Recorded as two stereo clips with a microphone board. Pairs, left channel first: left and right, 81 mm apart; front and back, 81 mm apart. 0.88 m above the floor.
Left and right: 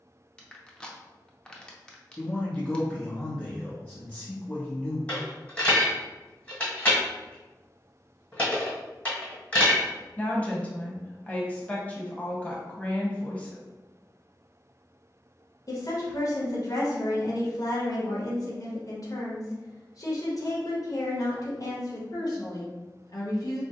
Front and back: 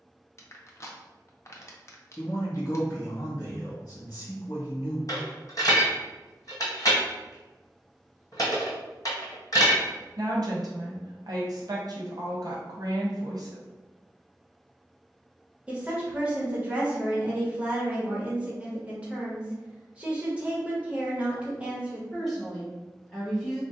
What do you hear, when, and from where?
0.4 s crushing: 20° left, 0.5 m
2.2 s a man speaking: 25° left, 1.5 m
5.1 s a dropped coin: 20° left, 1.4 m
10.2 s a woman speaking: 160° left, 0.9 m
15.7 s a woman speaking: 110° left, 0.9 m
22.1 s a woman speaking: 85° left, 1.4 m